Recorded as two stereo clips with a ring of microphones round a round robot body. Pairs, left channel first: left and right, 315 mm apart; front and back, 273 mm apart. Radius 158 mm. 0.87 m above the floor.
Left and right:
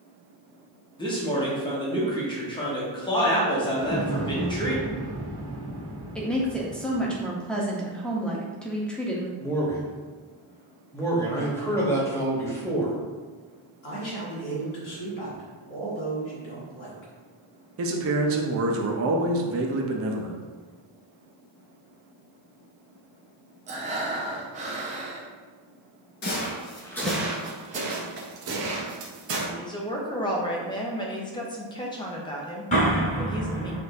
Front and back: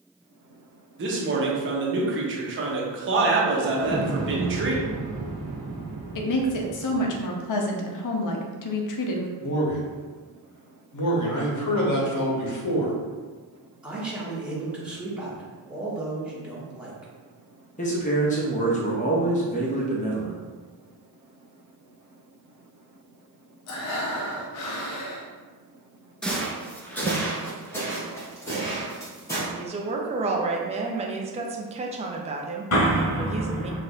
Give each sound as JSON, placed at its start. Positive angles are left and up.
{"t": 1.0, "sound": "a man speaking", "azimuth_deg": 160, "distance_m": 1.0}
{"t": 3.7, "sound": "an explosion", "azimuth_deg": -140, "distance_m": 1.4}
{"t": 6.2, "sound": "a woman speaking", "azimuth_deg": 5, "distance_m": 0.7}
{"t": 9.4, "sound": "a man speaking", "azimuth_deg": 10, "distance_m": 1.0}
{"t": 13.8, "sound": "a man speaking", "azimuth_deg": 95, "distance_m": 2.0}
{"t": 17.8, "sound": "a man speaking", "azimuth_deg": -60, "distance_m": 0.6}
{"t": 23.7, "sound": "breathing", "azimuth_deg": -25, "distance_m": 0.5}
{"t": 26.2, "sound": "footsteps", "azimuth_deg": 85, "distance_m": 0.9}
{"t": 29.6, "sound": "a woman speaking", "azimuth_deg": 150, "distance_m": 0.5}
{"t": 32.7, "sound": "an explosion", "azimuth_deg": 20, "distance_m": 1.5}